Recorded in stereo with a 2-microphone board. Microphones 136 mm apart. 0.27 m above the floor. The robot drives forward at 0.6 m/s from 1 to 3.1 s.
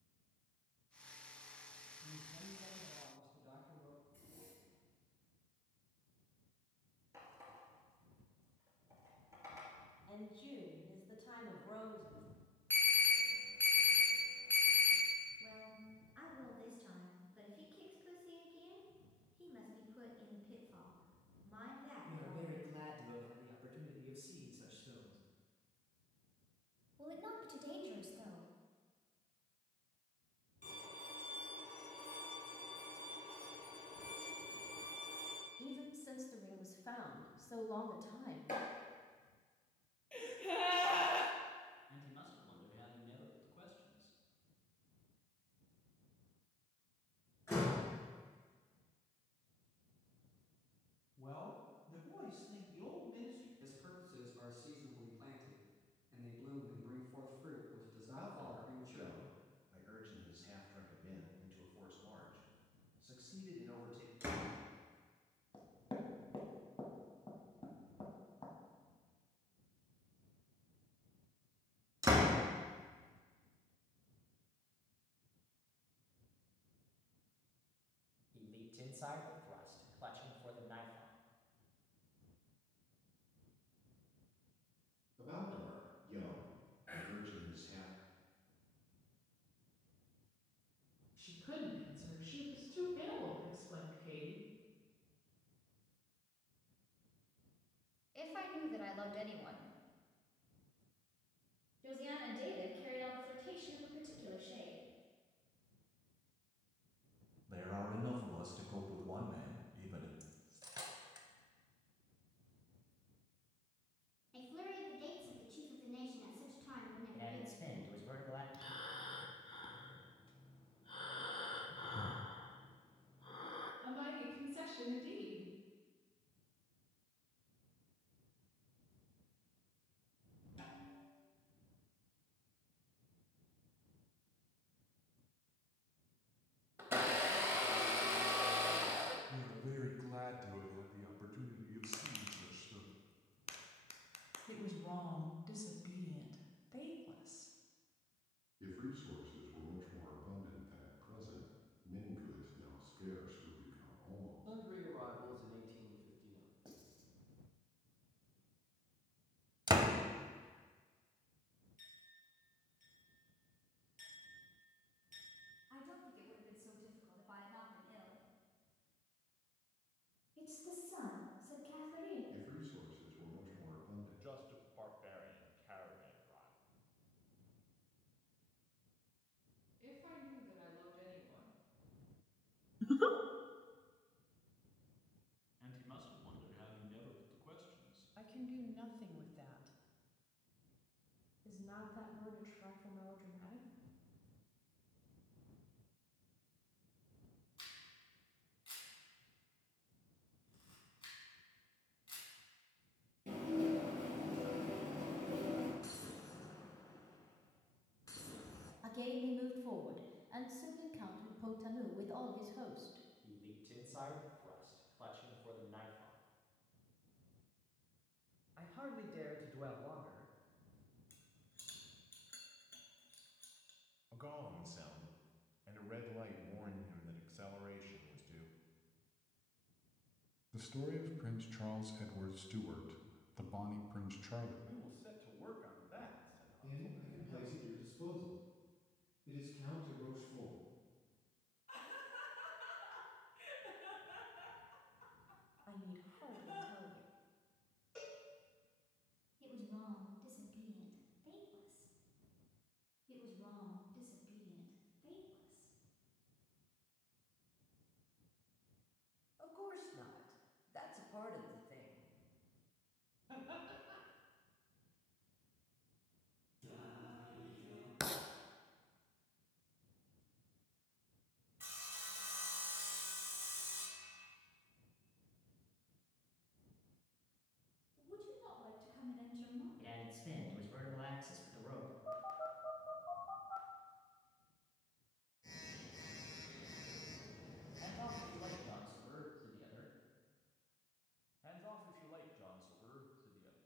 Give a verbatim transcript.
In twenty-seven dollars, the doctor wrote. And June is the time of roses. Well, I will this time, but if he kicks pussy again, he must be put in the pitfall. Mind that. We are very glad to have had the opportunity of seeing such stones. Will it not be too dangerous, though? Even since the ring was found, so long a time. And he must have wondered how you nailed it with questions. Well, the boys think the old ministry. His purposes are seasonably planted, and they bloom and bring forth fruit which does not fall prematurely. By urging his half-drunken men into a forced march, succeeded in overtaking. He leaped inside the thrust, clutching for the knife arm. The Valdemar, young, urging his hat. She couldn't answer. She was too ill, exclaimed Katie. If I knew that I loved anyone. Josiana and David carried on a flirtation of a particular shade. There are enough of us to cope with one man, even if... A flurry at the gates of the chief of the nation at such a time would never be. And spin to his vertical act. A mighty concession indeed. Glad to have had the opportunity of seeing such stuff. It was wrong, disobedient, faithless. If resources were much more abundant at present, many goods now scarce would become almost. Hungary arrivals in eighteen fifty-nine. I don't think it would have been so difficult if I had not been ill. It's the sun, said Catherine. If resources were much more abundant. Just a barbarian caravan ride. If I knew that I loved anyone. And he must have wondered how you never put the questions. I can do nothing with that. Is not that word a trifle melodramatic? Again they moved forward, and soon encountered Potanu with all his host. He leaped inside the thrust, clutching for the knife arm. I hardly dare to dwell longer. A gong sounded, and a red light warned him that acceleration was due. The story of Prince Charles Edward Stuart, the Bonnie Prince Charlie. We will set to work on that. And I can place at your disposal. It is Count de Rochefort. I need hardly tell you. It was wrong, disobedient, faithless. It was wrong, disobedient, faithless. Of course not. That's a part of the thing. It added spin to his vertical axis with the rope. Hands off if you like, John Silver, said the other. Hands off if you like, John Silver, said the other.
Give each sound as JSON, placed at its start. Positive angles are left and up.
{"t": 2.0, "sound": "a man speaking", "side_deg": -40, "distance_m": 3.0}
{"t": 4.0, "sound": "a zipper", "side_deg": 15, "distance_m": 4.0}
{"t": 7.1, "sound": "a running tap", "side_deg": -20, "distance_m": 3.0}
{"t": 10.1, "sound": "a woman speaking", "side_deg": 40, "distance_m": 1.8}
{"t": 12.7, "sound": "an alarm", "side_deg": 15, "distance_m": 3.5}
{"t": 15.4, "sound": "a woman speaking", "side_deg": -10, "distance_m": 3.0}
{"t": 22.1, "sound": "a man speaking", "side_deg": -50, "distance_m": 2.5}
{"t": 27.0, "sound": "a woman speaking", "side_deg": -35, "distance_m": 1.3}
{"t": 30.6, "sound": "a violin", "side_deg": 65, "distance_m": 2.0}
{"t": 35.6, "sound": "a woman speaking", "side_deg": 25, "distance_m": 1.2}
{"t": 38.5, "sound": "chopping", "side_deg": 75, "distance_m": 3.0}
{"t": 40.1, "sound": "a gasp", "side_deg": 10, "distance_m": 1.3}
{"t": 41.9, "sound": "a man speaking", "side_deg": 60, "distance_m": 2.0}
{"t": 47.5, "sound": "a door slam", "side_deg": 20, "distance_m": 3.5}
{"t": 51.2, "sound": "a man speaking", "side_deg": 40, "distance_m": 1.7}
{"t": 53.6, "sound": "a man speaking", "side_deg": -25, "distance_m": 4.0}
{"t": 58.1, "sound": "a man speaking", "side_deg": -10, "distance_m": 1.8}
{"t": 64.2, "sound": "a door slam", "side_deg": -15, "distance_m": 2.5}
{"t": 65.5, "sound": "knocking", "side_deg": 40, "distance_m": 1.4}
{"t": 72.0, "sound": "a door slam", "side_deg": -25, "distance_m": 1.9}
{"t": 78.3, "sound": "a man speaking", "side_deg": -15, "distance_m": 1.5}
{"t": 85.2, "sound": "a man speaking", "side_deg": -45, "distance_m": 4.0}
{"t": 86.9, "sound": "whispering", "side_deg": 15, "distance_m": 1.3}
{"t": 91.2, "sound": "a woman speaking", "side_deg": 15, "distance_m": 3.0}
{"t": 98.2, "sound": "a woman speaking", "side_deg": 5, "distance_m": 1.4}
{"t": 101.8, "sound": "a woman speaking", "side_deg": -70, "distance_m": 3.5}
{"t": 107.5, "sound": "a man speaking", "side_deg": -30, "distance_m": 1.1}
{"t": 110.2, "sound": "cutlery clinking", "side_deg": -30, "distance_m": 0.9}
{"t": 114.3, "sound": "a woman speaking", "side_deg": 0, "distance_m": 2.5}
{"t": 117.1, "sound": "a man speaking", "side_deg": 25, "distance_m": 1.6}
{"t": 118.5, "sound": "breathing", "side_deg": 40, "distance_m": 0.8}
{"t": 123.8, "sound": "a woman speaking", "side_deg": -55, "distance_m": 3.0}
{"t": 130.6, "sound": "a snare drum", "side_deg": 40, "distance_m": 2.5}
{"t": 136.8, "sound": "a blender", "side_deg": -20, "distance_m": 1.1}
{"t": 139.3, "sound": "a man speaking", "side_deg": -25, "distance_m": 1.4}
{"t": 141.8, "sound": "tapping", "side_deg": 55, "distance_m": 0.8}
{"t": 144.5, "sound": "a woman speaking", "side_deg": 30, "distance_m": 1.4}
{"t": 148.6, "sound": "a man speaking", "side_deg": -40, "distance_m": 3.5}
{"t": 154.4, "sound": "a man speaking", "side_deg": -55, "distance_m": 2.5}
{"t": 156.7, "sound": "writing", "side_deg": -35, "distance_m": 1.3}
{"t": 159.7, "sound": "a door slam", "side_deg": -30, "distance_m": 0.7}
{"t": 161.8, "sound": "a clink", "side_deg": -80, "distance_m": 3.5}
{"t": 165.7, "sound": "a woman speaking", "side_deg": -20, "distance_m": 1.5}
{"t": 170.4, "sound": "a woman speaking", "side_deg": 55, "distance_m": 3.0}
{"t": 172.3, "sound": "a man speaking", "side_deg": -55, "distance_m": 3.0}
{"t": 174.2, "sound": "a man speaking", "side_deg": -10, "distance_m": 1.2}
{"t": 179.8, "sound": "a woman speaking", "side_deg": -70, "distance_m": 4.0}
{"t": 182.8, "sound": "a giggle", "side_deg": -5, "distance_m": 0.6}
{"t": 185.6, "sound": "a man speaking", "side_deg": -5, "distance_m": 1.6}
{"t": 188.2, "sound": "a woman speaking", "side_deg": -10, "distance_m": 1.1}
{"t": 191.4, "sound": "a woman speaking", "side_deg": 25, "distance_m": 1.0}
{"t": 197.6, "sound": "a camera shutter", "side_deg": 40, "distance_m": 2.5}
{"t": 203.3, "sound": "dishes clattering", "side_deg": -70, "distance_m": 3.0}
{"t": 205.8, "sound": "an explosion", "side_deg": 25, "distance_m": 0.8}
{"t": 208.8, "sound": "a woman speaking", "side_deg": -25, "distance_m": 1.3}
{"t": 213.2, "sound": "a man speaking", "side_deg": -15, "distance_m": 2.5}
{"t": 218.6, "sound": "a man speaking", "side_deg": -15, "distance_m": 0.9}
{"t": 221.1, "sound": "a rattle", "side_deg": 15, "distance_m": 1.3}
{"t": 224.1, "sound": "a man speaking", "side_deg": -20, "distance_m": 1.0}
{"t": 230.5, "sound": "a man speaking", "side_deg": 0, "distance_m": 1.1}
{"t": 234.7, "sound": "a man speaking", "side_deg": 15, "distance_m": 1.4}
{"t": 236.6, "sound": "a man speaking", "side_deg": 50, "distance_m": 2.5}
{"t": 241.7, "sound": "laughter", "side_deg": 65, "distance_m": 2.0}
{"t": 245.7, "sound": "a woman speaking", "side_deg": 20, "distance_m": 1.1}
{"t": 247.9, "sound": "a cowbell", "side_deg": 10, "distance_m": 3.0}
{"t": 249.4, "sound": "a woman speaking", "side_deg": -50, "distance_m": 2.5}
{"t": 253.1, "sound": "a woman speaking", "side_deg": 40, "distance_m": 2.5}
{"t": 259.4, "sound": "a woman speaking", "side_deg": 25, "distance_m": 1.1}
{"t": 263.3, "sound": "laughter", "side_deg": -35, "distance_m": 1.7}
{"t": 266.6, "sound": "singing", "side_deg": -60, "distance_m": 1.9}
{"t": 268.0, "sound": "writing", "side_deg": 0, "distance_m": 0.9}
{"t": 271.6, "sound": "sawing", "side_deg": -15, "distance_m": 0.8}
{"t": 278.0, "sound": "a woman speaking", "side_deg": 40, "distance_m": 3.5}
{"t": 279.8, "sound": "a man speaking", "side_deg": 5, "distance_m": 3.0}
{"t": 282.1, "sound": "a phone buzzing", "side_deg": 25, "distance_m": 1.0}
{"t": 287.8, "sound": "a man speaking", "side_deg": 45, "distance_m": 1.2}
{"t": 291.4, "sound": "a man speaking", "side_deg": 25, "distance_m": 1.0}